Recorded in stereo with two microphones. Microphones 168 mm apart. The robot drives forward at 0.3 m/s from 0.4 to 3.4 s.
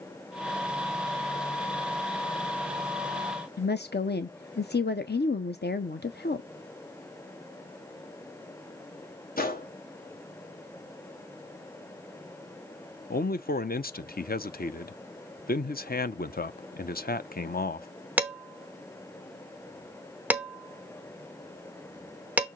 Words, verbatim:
I must go in and see whether anyone was there in want of help. Only for an instant he hesitated. Then his hand went up and his hat came off.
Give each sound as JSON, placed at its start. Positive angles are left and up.
{"t": 3.6, "sound": "a woman speaking", "side_deg": 75, "distance_m": 0.6}
{"t": 9.4, "sound": "a gunshot", "side_deg": 60, "distance_m": 1.2}
{"t": 13.1, "sound": "a man speaking", "side_deg": 60, "distance_m": 0.6}
{"t": 18.2, "sound": "dishes clattering", "side_deg": -10, "distance_m": 1.0}